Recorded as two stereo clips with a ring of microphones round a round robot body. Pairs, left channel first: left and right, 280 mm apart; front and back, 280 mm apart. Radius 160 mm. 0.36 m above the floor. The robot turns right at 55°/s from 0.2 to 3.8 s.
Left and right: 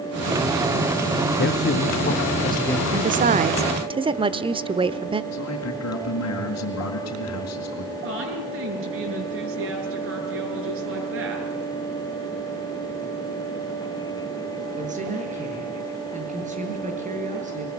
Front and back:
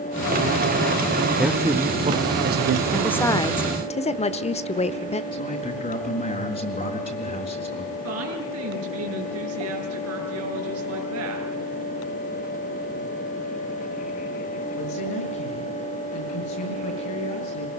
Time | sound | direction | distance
1.4 | a man speaking | 90° left | 1.0 m
2.9 | a woman speaking | 90° right | 1.1 m
5.3 | a man speaking | 60° left | 4 m
8.0 | a woman speaking | 140° right | 6.5 m
14.8 | a woman speaking | 25° right | 7.5 m